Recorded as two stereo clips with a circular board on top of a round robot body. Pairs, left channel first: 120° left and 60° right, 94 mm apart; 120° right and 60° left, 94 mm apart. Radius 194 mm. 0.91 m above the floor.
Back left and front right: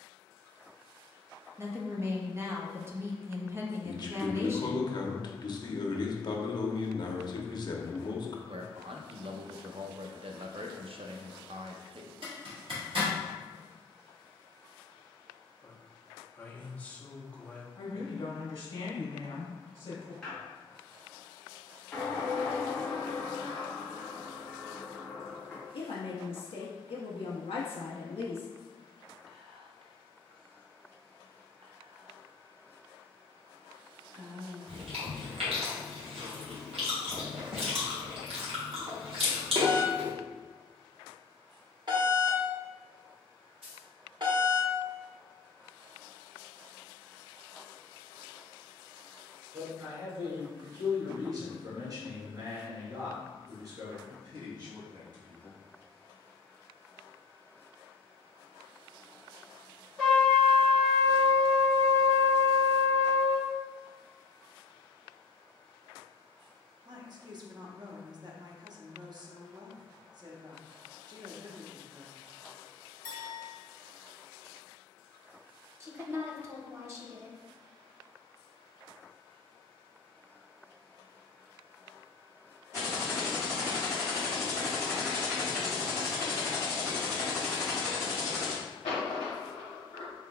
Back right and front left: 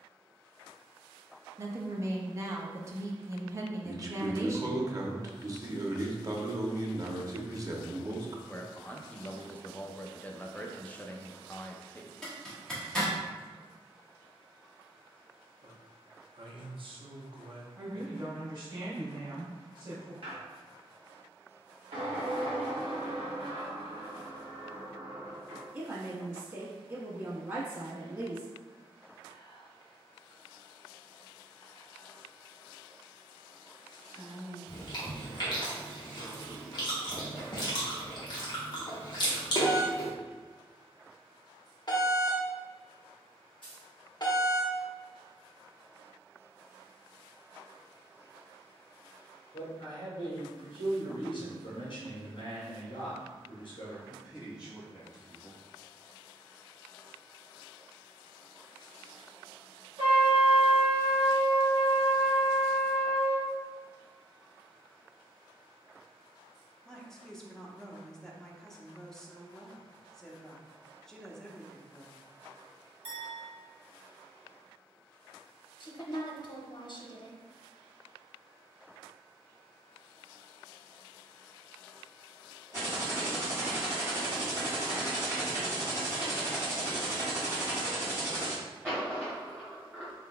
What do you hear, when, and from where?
1.6 s a woman speaking: straight ahead, 0.7 m
3.8 s a man speaking: 100° left, 0.9 m
8.5 s a man speaking: 45° right, 0.5 m
12.2 s a zipper: 40° right, 1.4 m
15.6 s a man speaking: 45° left, 0.9 m
17.8 s a woman speaking: 100° left, 1.2 m
20.2 s a squeak: 35° left, 1.1 m
25.7 s a woman speaking: 120° left, 1.1 m
29.3 s whispering: 85° right, 0.8 m
34.7 s chewing: 75° right, 0.8 m
39.6 s a doorbell: 85° right, 1.1 m
43.6 s a dropped coin: 85° right, 0.9 m
49.5 s a man speaking: 100° right, 2.0 m
54.1 s a man speaking: 20° right, 1.8 m
60.0 s a trumpet: 25° left, 1.6 m
66.8 s a woman speaking: 35° right, 1.0 m
73.0 s a clink: 70° left, 1.3 m
75.8 s a woman speaking: 110° right, 1.1 m
82.7 s typing on a keyboard: straight ahead, 0.5 m
88.8 s a dropped coin: 130° left, 0.6 m